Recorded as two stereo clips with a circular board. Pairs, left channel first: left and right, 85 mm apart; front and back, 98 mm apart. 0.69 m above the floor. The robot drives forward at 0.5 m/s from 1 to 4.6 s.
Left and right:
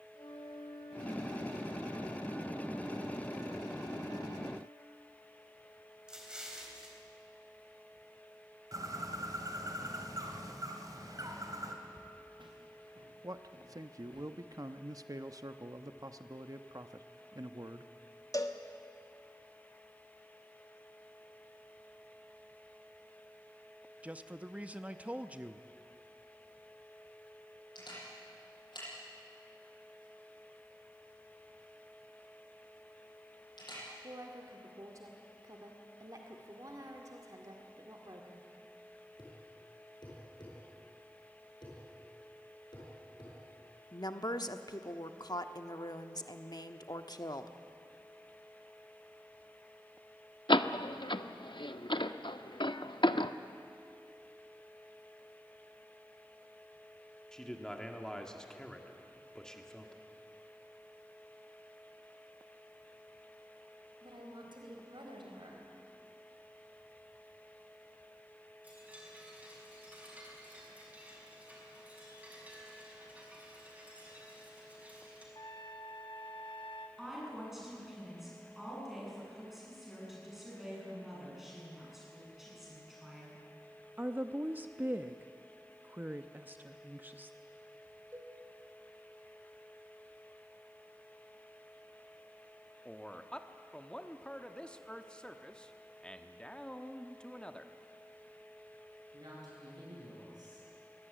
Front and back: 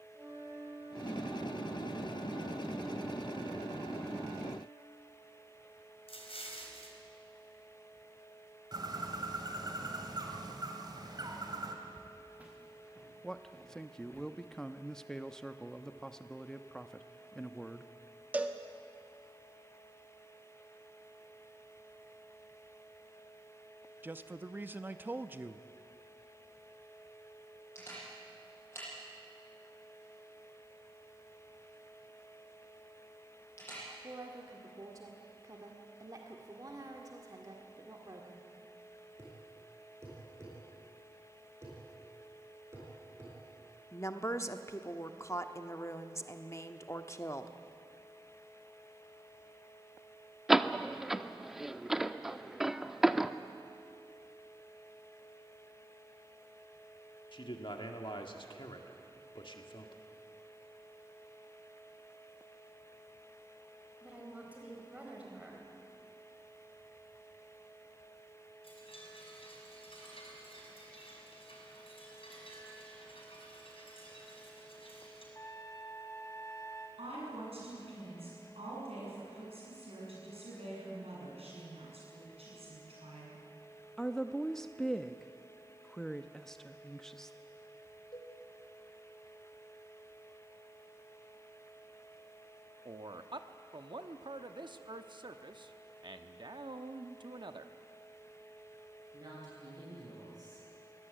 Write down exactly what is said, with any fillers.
What, think you, will become in this fatal circle of the possibility of profit, in a word? Just for the reason I told you. Pour over a cup of water, cover, and let cook for one hour until tender, but not broken. Numbers of people were caught in the ruins and maimed or killed. She did not analyze his character, but she felt it. But I want to be a brother to her. I'm going to do penance all day for Pixie Sir to disobey her mother, she announced with cheesy triumph. Are the boys big? Queried Esther anxiously. Or up from one part of this Earth's surface and down to another. Not even yours.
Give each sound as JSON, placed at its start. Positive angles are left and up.
{"t": 0.1, "sound": "a flute", "azimuth_deg": 115, "distance_m": 4.0}
{"t": 6.1, "sound": "an explosion", "azimuth_deg": -10, "distance_m": 3.5}
{"t": 8.7, "sound": "a bird", "azimuth_deg": -135, "distance_m": 2.5}
{"t": 11.8, "sound": "footsteps", "azimuth_deg": -115, "distance_m": 4.0}
{"t": 13.2, "sound": "a man speaking", "azimuth_deg": -80, "distance_m": 0.8}
{"t": 18.3, "sound": "a cowbell", "azimuth_deg": 110, "distance_m": 1.1}
{"t": 24.0, "sound": "a man speaking", "azimuth_deg": -145, "distance_m": 0.6}
{"t": 27.8, "sound": "a camera shutter", "azimuth_deg": 65, "distance_m": 9.5}
{"t": 34.0, "sound": "a woman speaking", "azimuth_deg": -130, "distance_m": 1.8}
{"t": 39.2, "sound": "a thud", "azimuth_deg": 120, "distance_m": 6.0}
{"t": 43.9, "sound": "a woman speaking", "azimuth_deg": 60, "distance_m": 1.1}
{"t": 50.5, "sound": "a door slam", "azimuth_deg": 95, "distance_m": 0.7}
{"t": 57.3, "sound": "a man speaking", "azimuth_deg": 10, "distance_m": 2.0}
{"t": 64.0, "sound": "a woman speaking", "azimuth_deg": -105, "distance_m": 4.5}
{"t": 68.6, "sound": "a chime", "azimuth_deg": -20, "distance_m": 6.0}
{"t": 75.3, "sound": "a trumpet", "azimuth_deg": 60, "distance_m": 1.4}
{"t": 77.0, "sound": "a woman speaking", "azimuth_deg": -175, "distance_m": 9.0}
{"t": 84.0, "sound": "a woman speaking", "azimuth_deg": -80, "distance_m": 0.6}
{"t": 88.1, "sound": "a cowbell", "azimuth_deg": -30, "distance_m": 3.0}
{"t": 92.8, "sound": "a man speaking", "azimuth_deg": 165, "distance_m": 1.1}
{"t": 99.1, "sound": "a woman speaking", "azimuth_deg": -130, "distance_m": 9.5}